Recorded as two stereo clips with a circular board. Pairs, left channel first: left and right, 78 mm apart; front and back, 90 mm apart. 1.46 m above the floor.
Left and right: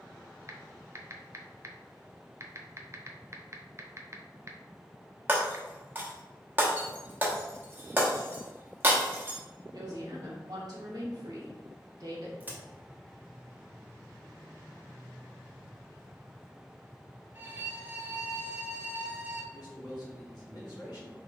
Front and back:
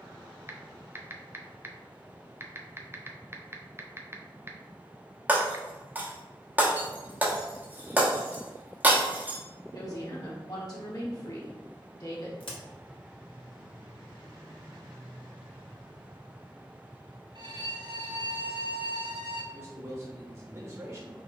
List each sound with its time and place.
0.5 s typing on a keyboard: 125° right, 0.5 m
5.3 s breaking glass: 125° right, 1.0 m
9.7 s a woman speaking: 50° right, 1.6 m
12.4 s a crack: 20° right, 1.3 m
17.4 s a violin: 155° right, 0.9 m
19.5 s a man speaking: 120° left, 1.9 m